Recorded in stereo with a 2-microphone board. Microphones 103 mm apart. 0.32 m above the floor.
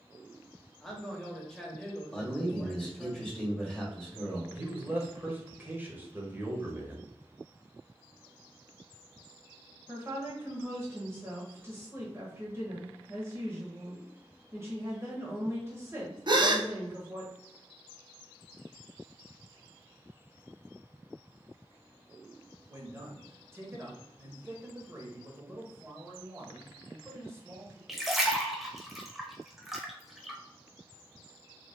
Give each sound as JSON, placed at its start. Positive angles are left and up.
{"t": 0.8, "sound": "a man speaking", "side_deg": 5, "distance_m": 0.9}
{"t": 2.1, "sound": "a man speaking", "side_deg": 5, "distance_m": 1.6}
{"t": 4.5, "sound": "a man speaking", "side_deg": -20, "distance_m": 1.0}
{"t": 9.9, "sound": "a woman speaking", "side_deg": -25, "distance_m": 1.2}
{"t": 16.3, "sound": "a gasp", "side_deg": -50, "distance_m": 0.5}
{"t": 22.7, "sound": "a man speaking", "side_deg": -25, "distance_m": 1.0}
{"t": 27.9, "sound": "a splash", "side_deg": 0, "distance_m": 0.9}